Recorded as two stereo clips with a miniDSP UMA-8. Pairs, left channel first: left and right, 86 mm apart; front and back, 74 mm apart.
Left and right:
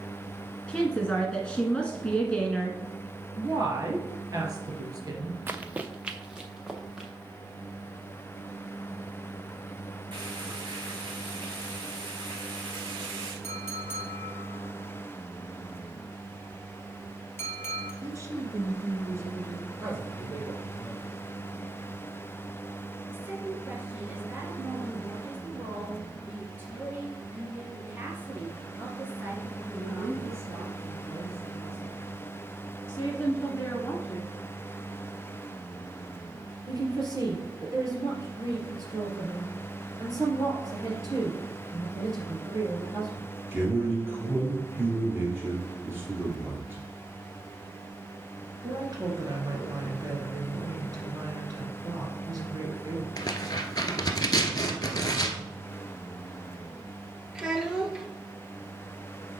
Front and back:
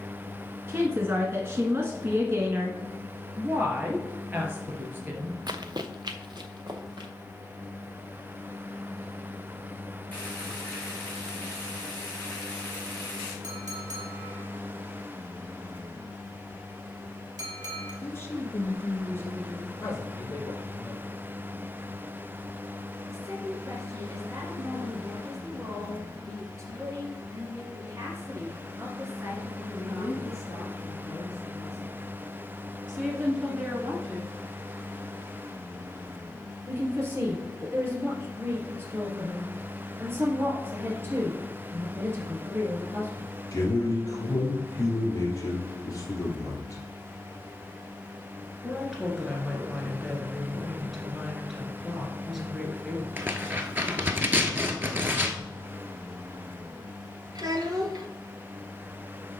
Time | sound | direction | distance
0.7 | a woman speaking | 160° left | 1.2 m
3.4 | a woman speaking | 120° right | 2.5 m
5.5 | running footsteps | 155° right | 0.6 m
10.1 | frying | 70° right | 4.5 m
13.4 | a clink | 150° left | 1.6 m
18.0 | a woman speaking | 50° right | 1.6 m
19.8 | a man speaking | 50° right | 4 m
23.1 | a woman speaking | 150° right | 2.5 m
29.7 | a man speaking | 35° right | 2 m
32.9 | a woman speaking | 135° left | 1.3 m
36.7 | a woman speaking | 125° right | 2.5 m
43.5 | a man speaking | 30° right | 2.5 m
48.6 | a woman speaking | 95° right | 2.5 m
53.2 | tearing paper | 120° left | 1.0 m
57.4 | a child speaking | 170° right | 1.3 m